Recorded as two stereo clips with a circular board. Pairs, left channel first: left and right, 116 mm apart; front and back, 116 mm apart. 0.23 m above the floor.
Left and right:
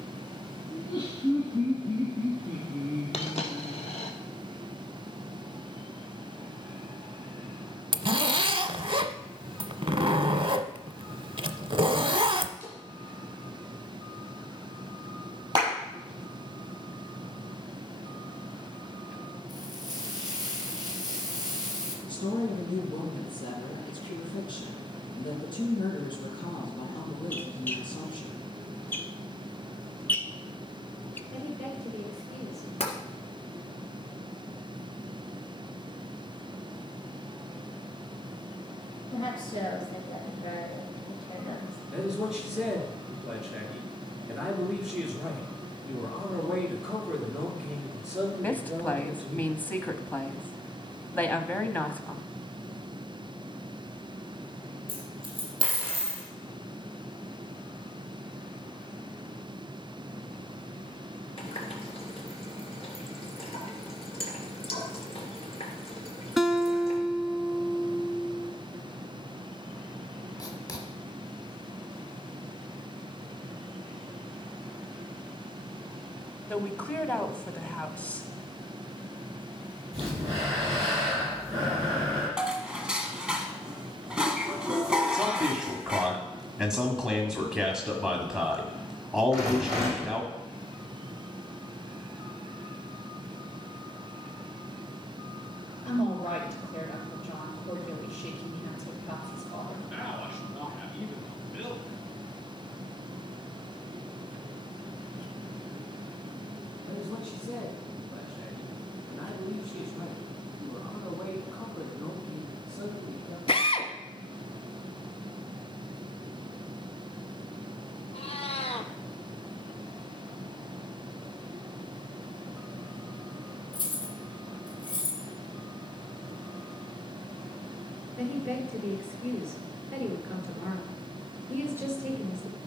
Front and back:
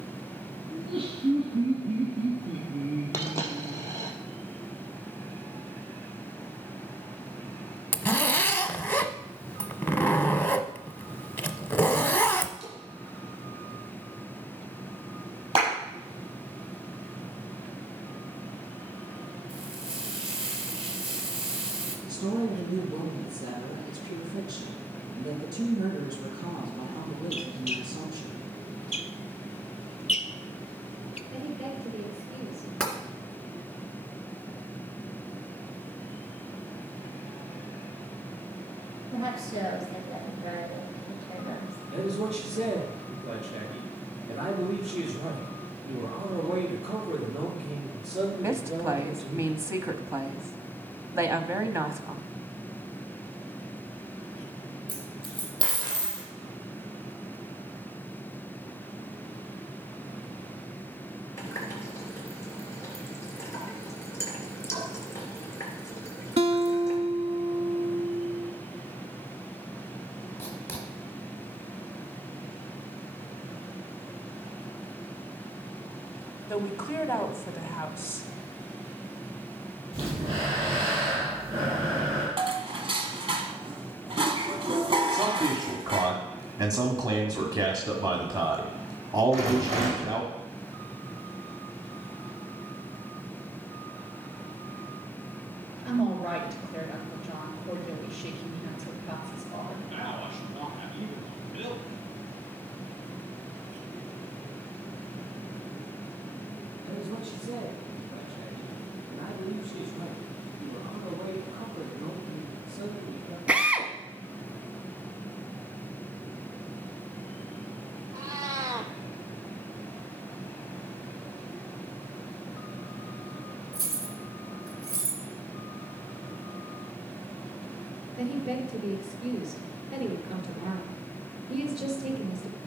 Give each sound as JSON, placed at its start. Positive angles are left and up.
{"t": 0.7, "sound": "laughter", "azimuth_deg": 145, "distance_m": 2.5}
{"t": 3.1, "sound": "a dropped coin", "azimuth_deg": 70, "distance_m": 1.9}
{"t": 7.9, "sound": "a zipper", "azimuth_deg": -70, "distance_m": 0.5}
{"t": 12.6, "sound": "a splash", "azimuth_deg": -160, "distance_m": 3.5}
{"t": 15.6, "sound": "a clap", "azimuth_deg": -145, "distance_m": 6.0}
{"t": 19.5, "sound": "frying", "azimuth_deg": -140, "distance_m": 2.0}
{"t": 22.1, "sound": "a woman speaking", "azimuth_deg": 130, "distance_m": 3.0}
{"t": 27.3, "sound": "a squeak", "azimuth_deg": 15, "distance_m": 0.5}
{"t": 31.3, "sound": "a woman speaking", "azimuth_deg": -155, "distance_m": 5.5}
{"t": 32.8, "sound": "tapping", "azimuth_deg": 80, "distance_m": 1.9}
{"t": 39.1, "sound": "a woman speaking", "azimuth_deg": 130, "distance_m": 3.0}
{"t": 41.9, "sound": "a man speaking", "azimuth_deg": -175, "distance_m": 4.5}
{"t": 48.4, "sound": "a woman speaking", "azimuth_deg": 145, "distance_m": 1.0}
{"t": 54.9, "sound": "a dropped coin", "azimuth_deg": -130, "distance_m": 4.5}
{"t": 61.4, "sound": "a running tap", "azimuth_deg": 65, "distance_m": 2.5}
{"t": 66.4, "sound": "a guitar", "azimuth_deg": -175, "distance_m": 0.7}
{"t": 70.4, "sound": "writing", "azimuth_deg": 55, "distance_m": 1.7}
{"t": 76.5, "sound": "a woman speaking", "azimuth_deg": 30, "distance_m": 1.0}
{"t": 79.9, "sound": "breathing", "azimuth_deg": -140, "distance_m": 6.5}
{"t": 82.4, "sound": "dishes clattering", "azimuth_deg": -170, "distance_m": 1.3}
{"t": 85.1, "sound": "a man speaking", "azimuth_deg": -170, "distance_m": 1.7}
{"t": 89.3, "sound": "a rattle", "azimuth_deg": -170, "distance_m": 6.0}
{"t": 95.8, "sound": "a woman speaking", "azimuth_deg": 95, "distance_m": 4.5}
{"t": 99.9, "sound": "a man speaking", "azimuth_deg": -170, "distance_m": 3.0}
{"t": 106.8, "sound": "a man speaking", "azimuth_deg": 170, "distance_m": 2.0}
{"t": 113.5, "sound": "a drill", "azimuth_deg": 105, "distance_m": 1.0}
{"t": 118.1, "sound": "a cat meowing", "azimuth_deg": 120, "distance_m": 1.0}
{"t": 123.7, "sound": "keys jangling", "azimuth_deg": 125, "distance_m": 1.7}
{"t": 128.2, "sound": "a woman speaking", "azimuth_deg": -160, "distance_m": 3.0}